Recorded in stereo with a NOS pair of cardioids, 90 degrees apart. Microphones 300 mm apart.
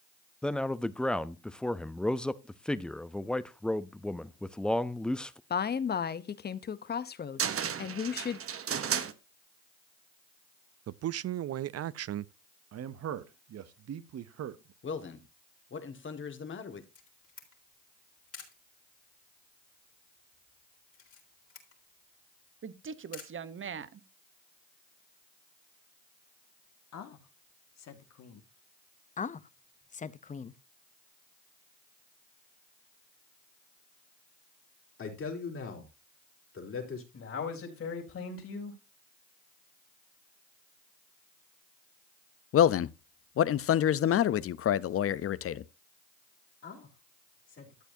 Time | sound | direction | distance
0.4 | a man speaking | 5° left | 0.7 m
5.5 | a woman speaking | 35° left | 0.8 m
7.4 | a cupboard door | 50° right | 1.0 m
10.9 | a man speaking | 55° right | 0.5 m
12.7 | a man speaking | 55° right | 0.8 m
14.8 | a man speaking | 40° left | 2.0 m
16.9 | a camera shutter | 50° left | 3.5 m
22.6 | a woman speaking | 45° right | 1.0 m
26.9 | a woman speaking | 65° left | 1.8 m
29.2 | a woman speaking | 25° left | 0.7 m
35.0 | a man speaking | 45° left | 3.5 m
37.1 | a man speaking | 45° left | 4 m
42.5 | a man speaking | 50° left | 0.6 m
46.6 | a woman speaking | 45° left | 3.5 m